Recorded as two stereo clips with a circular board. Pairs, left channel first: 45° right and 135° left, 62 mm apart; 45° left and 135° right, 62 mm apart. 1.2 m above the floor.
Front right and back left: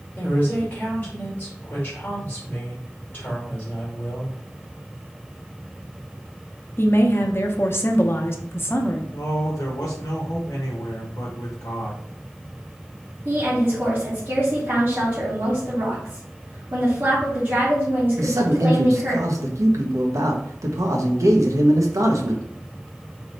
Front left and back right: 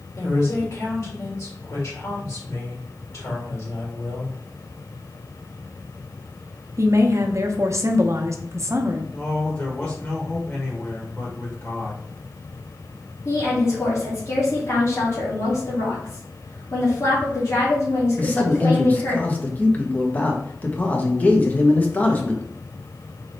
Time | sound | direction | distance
0.2 | a woman speaking | 15° left | 2.5 m
6.8 | a woman speaking | 95° right | 0.8 m
9.1 | a man speaking | 10° right | 1.4 m
13.2 | a woman speaking | 85° left | 2.0 m
18.2 | a man speaking | 110° left | 1.0 m